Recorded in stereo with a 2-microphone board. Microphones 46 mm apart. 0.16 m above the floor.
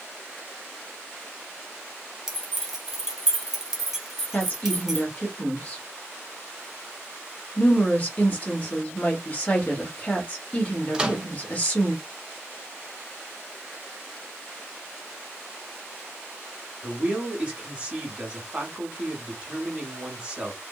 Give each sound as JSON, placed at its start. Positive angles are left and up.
{"t": 2.3, "sound": "keys jangling", "side_deg": -10, "distance_m": 0.8}
{"t": 4.3, "sound": "a woman speaking", "side_deg": 30, "distance_m": 1.2}
{"t": 10.9, "sound": "a microwave", "side_deg": -15, "distance_m": 0.8}
{"t": 16.8, "sound": "a man speaking", "side_deg": -20, "distance_m": 1.1}